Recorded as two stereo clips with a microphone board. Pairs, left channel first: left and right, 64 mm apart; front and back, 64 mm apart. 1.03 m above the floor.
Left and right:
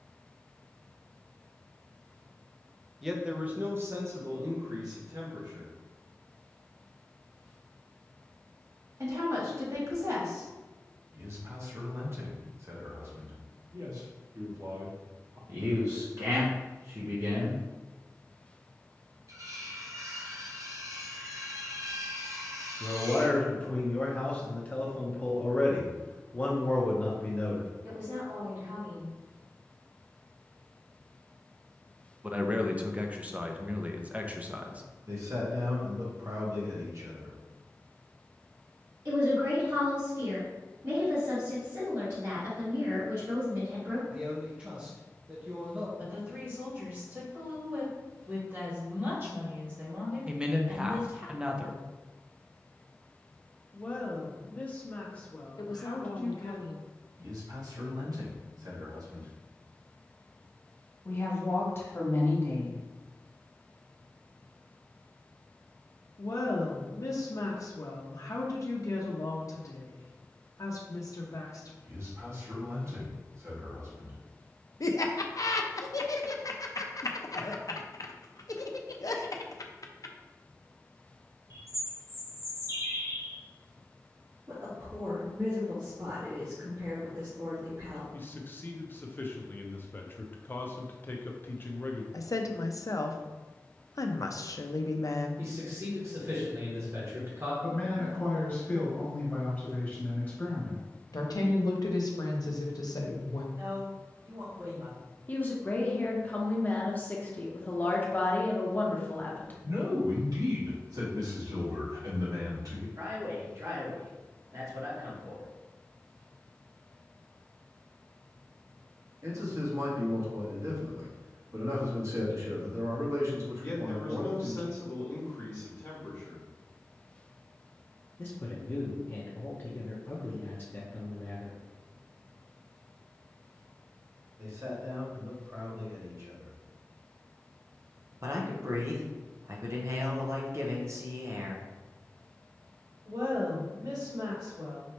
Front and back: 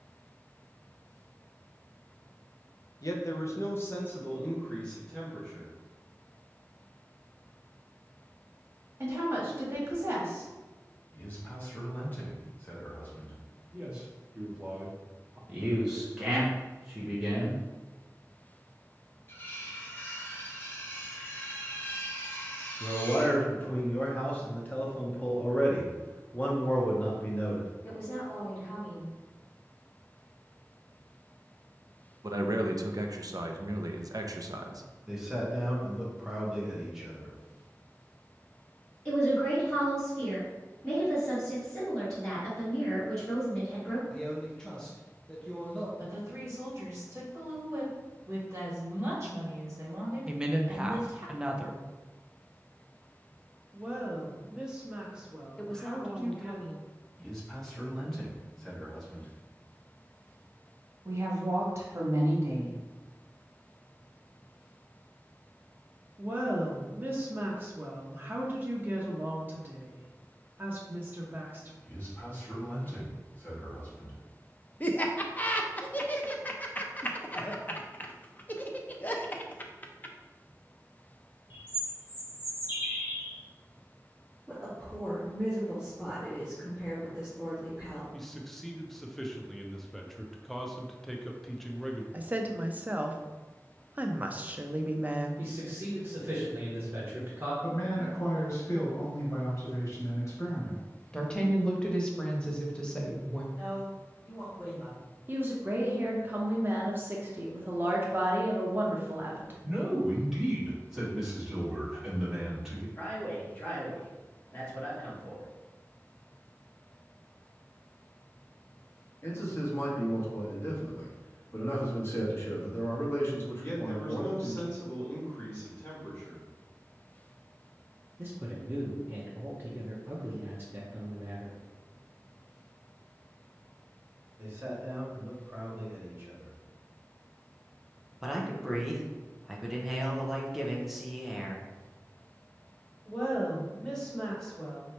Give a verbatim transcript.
Yet there was no sensible increase of temperature. And how much did they possess? "Is Pastor relenting?" said her husband. "Yes," he replied. "You scamp," she began. "There are wires between your house and the telephone pole already. One more would not be noted." It was not long in coming. "But I rarely took exercise merely as exercise." They sat down and looked proudly at each other. It was a great hollow sphere, made of a substance similar to that of the mirror which Rosamond had broken. "I only trust that you'll not—" But the three soldiers took the little whip with as much money as they wanted. A minute passed. Another. "Well, Miss Maxwell, it was not long in coming." "Is Pastor relenting?" said her husband. "We have walked for many days." "Well, Miss Maxwell, how did you get along today?" asked Mister Baxter. "Is Pastor relenting?" said her husband. What a poor, miserable spot it is compared with this lordly palace. He succeeded sufficiently in this venture to cause him to take up teaching regularly. I said to myself, I must surely be mad. He succeeded sufficiently in this venture to cause... But man acquires skill only by observation and experiment. D'Artagnan looked at his friends as if to say, what? No, you won't believe him. He was a gray-haired, comely man of sixty, with a large body and a wonderful appetite. No, indeed, said Missus Milburn and the man together. Try away, try away. That's what I've come for. Ancestors might be multiplied indefinitely, but enough has been said to show that there are relations which Yet require more than two... Yet there was no sensible increase of temperature. This put a new and altogether ugly aspect on the matter. They sat down and looked proudly at each other. But I could breathe. I could inhale the life-giving sea air. Well, Miss Maxwell,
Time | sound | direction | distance
3.0 | a man speaking | 5° right | 0.6 m
9.0 | a woman speaking | 130° right | 1.6 m
11.1 | a man speaking | 55° right | 1.3 m
13.7 | a man speaking | 105° right | 1.6 m
15.5 | a man speaking | 100° right | 0.9 m
19.3 | cutlery clinking | 55° right | 0.7 m
22.8 | a man speaking | 40° left | 0.9 m
27.8 | a woman speaking | 60° right | 2 m
32.2 | a man speaking | 160° right | 0.5 m
35.1 | a man speaking | 95° right | 1.2 m
39.0 | a woman speaking | 75° right | 2 m
44.1 | a man speaking | 60° right | 0.8 m
46.0 | a woman speaking | 135° right | 1.5 m
50.3 | a woman speaking | 135° right | 0.5 m
53.7 | a woman speaking | 120° left | 0.7 m
55.6 | a woman speaking | 80° left | 0.7 m
57.2 | a man speaking | 80° right | 1.7 m
61.0 | a woman speaking | 140° left | 1.2 m
66.2 | a woman speaking | 125° left | 0.6 m
71.8 | a man speaking | 55° right | 2 m
74.8 | laughter | 60° left | 0.5 m
81.5 | a bird | 120° right | 1.7 m
84.5 | a woman speaking | 100° right | 1.7 m
88.1 | a man speaking | 85° left | 0.6 m
92.1 | a woman speaking | 115° left | 0.5 m
95.4 | a man speaking | 130° right | 1.4 m
97.6 | a man speaking | 30° left | 1.5 m
101.1 | a woman speaking | 75° left | 0.9 m
103.5 | a man speaking | 60° right | 2 m
105.3 | a woman speaking | 140° left | 0.9 m
109.6 | a man speaking | 95° right | 1.6 m
113.0 | a man speaking | 60° right | 1.8 m
119.2 | a man speaking | 50° right | 1.3 m
123.6 | a man speaking | 40° left | 1.1 m
128.2 | a man speaking | 140° left | 0.7 m
134.4 | a man speaking | 125° right | 1.6 m
138.2 | a man speaking | 95° right | 0.9 m
143.1 | a woman speaking | 80° right | 2.0 m